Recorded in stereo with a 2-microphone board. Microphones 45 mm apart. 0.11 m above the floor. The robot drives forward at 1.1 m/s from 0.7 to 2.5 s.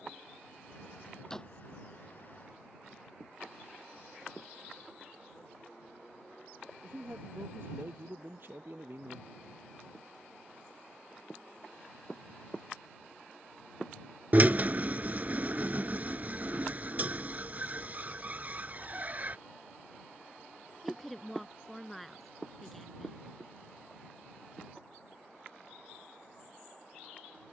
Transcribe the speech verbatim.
He had broke his leg. He would win champion of England. You couldn't walk four miles, began Ben.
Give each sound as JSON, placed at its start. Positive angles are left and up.
{"t": 1.3, "sound": "a door slam", "side_deg": 10}
{"t": 6.8, "sound": "a man speaking", "side_deg": -55}
{"t": 14.3, "sound": "a drill", "side_deg": -40}
{"t": 20.8, "sound": "a woman speaking", "side_deg": 0}